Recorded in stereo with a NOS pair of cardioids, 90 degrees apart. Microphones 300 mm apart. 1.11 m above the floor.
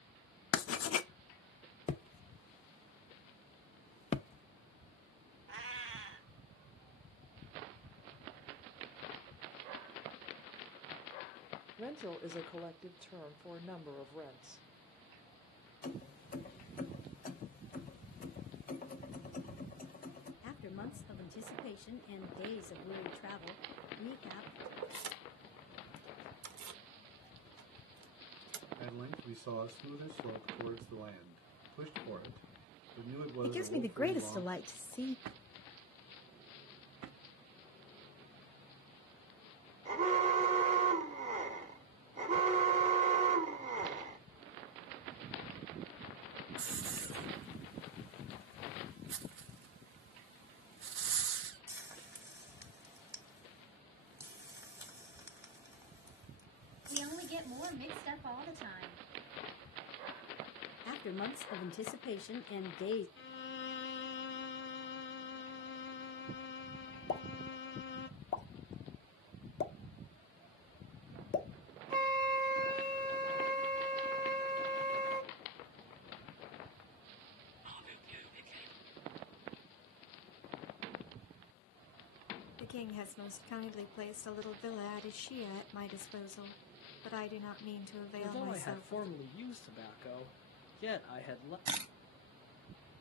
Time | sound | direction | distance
0.5 | writing | 55° left | 0.7 m
1.9 | hammering | 25° left | 0.6 m
5.5 | a cat meowing | 45° right | 1.0 m
11.8 | a woman speaking | straight ahead | 0.9 m
15.8 | keys jangling | 30° left | 0.9 m
20.4 | a woman speaking | 50° left | 0.6 m
24.6 | keys jangling | 70° right | 0.8 m
28.8 | a man speaking | 60° right | 0.9 m
33.4 | a woman speaking | 10° left | 0.6 m
35.2 | a drawer | 65° right | 0.5 m
39.9 | an alarm | 25° right | 1.0 m
46.6 | a hiss | 45° right | 0.5 m
51.7 | frying | 10° right | 1.2 m
56.9 | a woman speaking | 25° right | 1.2 m
60.9 | a woman speaking | 45° left | 0.7 m
63.2 | a violin | 40° left | 0.6 m
67.1 | a pop | 35° left | 0.6 m
71.9 | a flute | 15° right | 1.2 m
77.7 | whispering | 25° right | 0.9 m
82.6 | a woman speaking | 55° left | 0.8 m
88.2 | a man speaking | 40° left | 0.7 m
91.7 | a camera shutter | 15° right | 1.3 m